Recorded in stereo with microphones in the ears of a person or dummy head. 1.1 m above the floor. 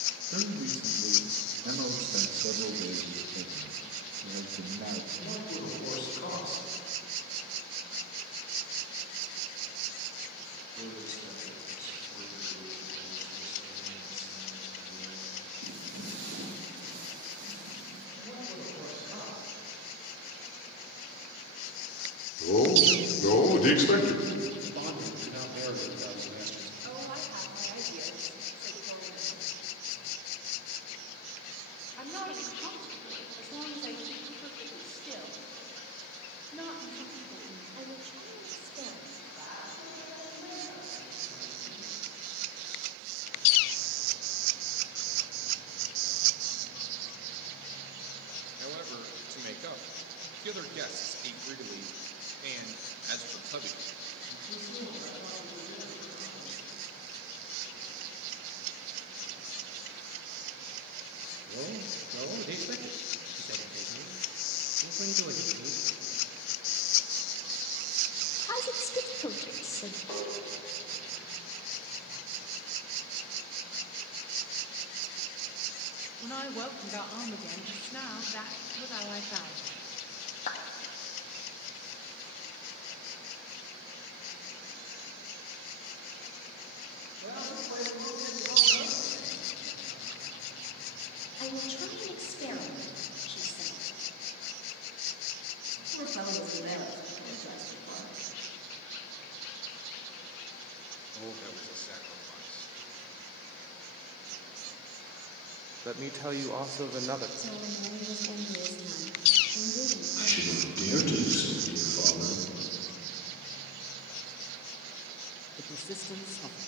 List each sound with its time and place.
0.3 s a man speaking: 65° right (ahead or behind), 1.1 m
5.1 s a man speaking: 50° left (ahead or behind), 3 m
10.8 s a man speaking: 15° left (ahead or behind), 7 m
15.6 s footsteps: 75° right (ahead or behind), 4 m; by 18.1 s 35° right (ahead or behind), 3.5 m
18.2 s a man speaking: centre (ahead or behind), 4.5 m
22.4 s a man speaking: 45° left (ahead or behind), 2.5 m
24.6 s a man speaking: 50° right (ahead or behind), 2.5 m
26.8 s a woman speaking: 50° right (ahead or behind), 2 m
32.0 s a woman speaking: 5° left (ahead or behind), 3 m
37.8 s a woman speaking: 30° right (ahead or behind), 1.4 m
39.3 s a woman speaking: centre (ahead or behind), 7 m
48.6 s a man speaking: 60° right (ahead or behind), 0.9 m
54.5 s a woman speaking: 40° left (ahead or behind), 5.5 m
61.5 s a man speaking: 65° right (ahead or behind), 0.8 m
68.4 s a woman speaking: 15° left (ahead or behind), 0.8 m
70.1 s tapping: 20° left (ahead or behind), 5.5 m
76.2 s a woman speaking: 10° left (ahead or behind), 1.0 m
80.5 s a clap: 45° left (ahead or behind), 1.3 m
87.2 s a man speaking: 60° right (ahead or behind), 3 m
91.4 s a woman speaking: 35° left (ahead or behind), 2.5 m
95.8 s a woman speaking: 65° right (ahead or behind), 2 m
101.2 s a man speaking: 5° left (ahead or behind), 0.9 m
105.8 s a man speaking: 10° right (ahead or behind), 0.6 m
107.4 s a woman speaking: 30° left (ahead or behind), 1.9 m
110.2 s a man speaking: 15° left (ahead or behind), 3 m
115.6 s a man speaking: 10° left (ahead or behind), 0.7 m